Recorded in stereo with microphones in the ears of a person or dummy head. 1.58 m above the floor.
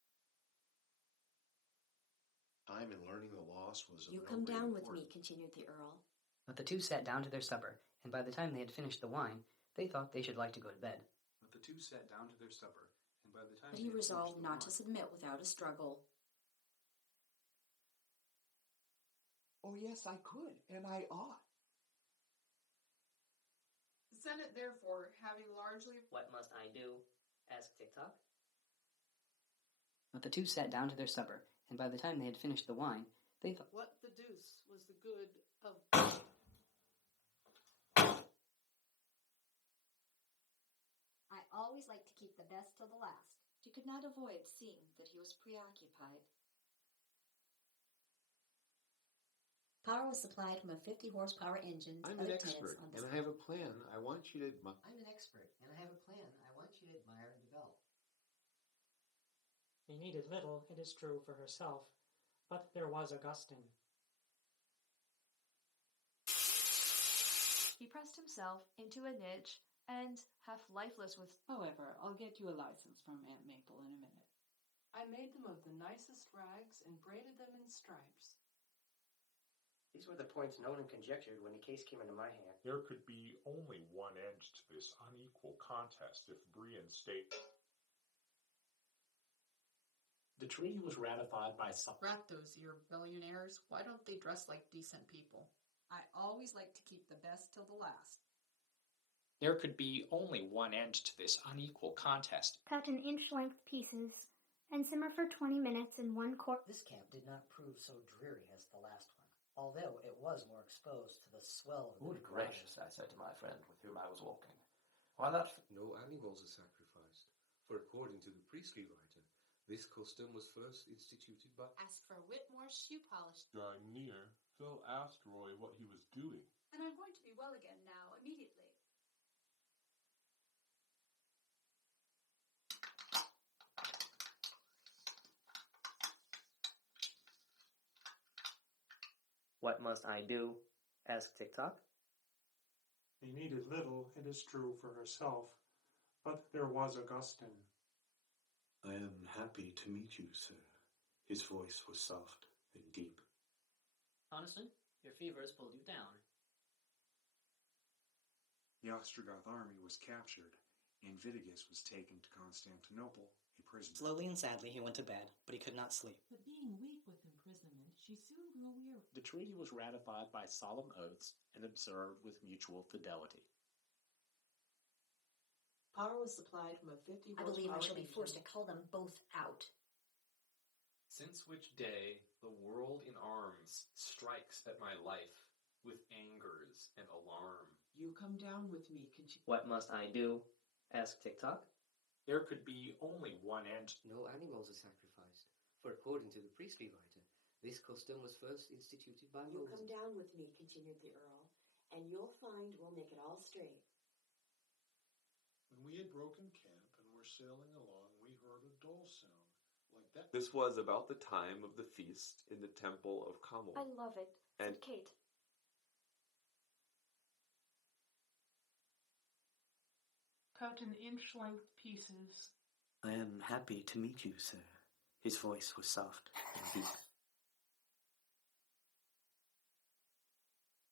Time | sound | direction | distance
2.7 | a man speaking | 55° left (ahead or behind) | 0.9 m
4.1 | a woman speaking | 75° left (ahead or behind) | 0.8 m
6.5 | a man speaking | 10° right (ahead or behind) | 0.5 m
11.4 | a man speaking | 55° left (ahead or behind) | 1.2 m
13.7 | a woman speaking | 85° left | 1.1 m
19.6 | a woman speaking | 5° right (ahead or behind) | 0.7 m
24.1 | a woman speaking | 60° left (ahead or behind) | 2.5 m
26.1 | a man speaking | 55° left (ahead or behind) | 1.8 m
30.1 | a man speaking | 25° left (ahead or behind) | 0.7 m
33.7 | a woman speaking | 30° left (ahead or behind) | 0.7 m
35.9 | a door slam | 60° left (ahead or behind) | 2.5 m
41.3 | a woman speaking | 20° left (ahead or behind) | 1.4 m
43.6 | a woman speaking | 20° right (ahead or behind) | 1.3 m
49.8 | a woman speaking | 45° right (ahead or behind) | 1.5 m
52.0 | a man speaking | 35° left (ahead or behind) | 0.8 m
54.8 | a man speaking | 40° left (ahead or behind) | 2.5 m
59.9 | a man speaking | 30° left (ahead or behind) | 1.0 m
66.3 | frying | 40° left (ahead or behind) | 1.7 m
67.8 | a woman speaking | centre (ahead or behind) | 0.7 m
71.5 | a woman speaking | 25° right (ahead or behind) | 0.7 m
74.9 | a woman speaking | 60° left (ahead or behind) | 1.8 m
79.9 | a man speaking | 55° left (ahead or behind) | 1.7 m
82.6 | a man speaking | 15° right (ahead or behind) | 0.5 m
87.3 | a cowbell | 20° left (ahead or behind) | 1.1 m
90.4 | a man speaking | 50° left (ahead or behind) | 1.7 m
92.0 | a woman speaking | 65° right (ahead or behind) | 0.9 m
95.9 | a woman speaking | 85° right | 0.8 m
99.4 | a man speaking | 60° left (ahead or behind) | 0.8 m
102.7 | a woman speaking | 5° right (ahead or behind) | 0.7 m
106.7 | a man speaking | 35° left (ahead or behind) | 1.5 m
112.0 | a man speaking | 25° right (ahead or behind) | 0.6 m
115.7 | a man speaking | 50° right (ahead or behind) | 0.9 m
121.8 | a woman speaking | 55° right (ahead or behind) | 0.8 m
123.5 | a man speaking | 35° right (ahead or behind) | 0.5 m
126.7 | a woman speaking | 60° left (ahead or behind) | 1.9 m
132.7 | crushing | 15° right (ahead or behind) | 1.9 m
139.6 | a man speaking | 10° right (ahead or behind) | 0.6 m
143.2 | a man speaking | 65° left (ahead or behind) | 1.5 m
148.8 | a man speaking | 30° right (ahead or behind) | 1.6 m
154.3 | a man speaking | 20° left (ahead or behind) | 1.2 m
158.8 | a man speaking | 75° left (ahead or behind) | 0.9 m
163.9 | a man speaking | 30° right (ahead or behind) | 0.6 m
166.3 | a woman speaking | 60° right (ahead or behind) | 1.7 m
169.1 | a man speaking | 25° left (ahead or behind) | 0.7 m
175.9 | a woman speaking | 55° left (ahead or behind) | 2 m
177.4 | a woman speaking | 35° left (ahead or behind) | 1.1 m
181.1 | a man speaking | 35° left (ahead or behind) | 1.4 m
187.9 | a woman speaking | 30° left (ahead or behind) | 2.5 m
189.5 | a man speaking | 85° left | 0.8 m
192.3 | a man speaking | 60° left (ahead or behind) | 1.8 m
194.0 | a man speaking | 40° right (ahead or behind) | 0.8 m
199.5 | a woman speaking | 30° right (ahead or behind) | 2.0 m
205.7 | a man speaking | 55° left (ahead or behind) | 1.6 m
210.3 | a man speaking | 30° left (ahead or behind) | 0.7 m
213.8 | a woman speaking | 10° right (ahead or behind) | 0.5 m
220.6 | a woman speaking | 5° right (ahead or behind) | 1.7 m
223.0 | a man speaking | 60° left (ahead or behind) | 0.7 m
226.3 | writing | 15° left (ahead or behind) | 1.0 m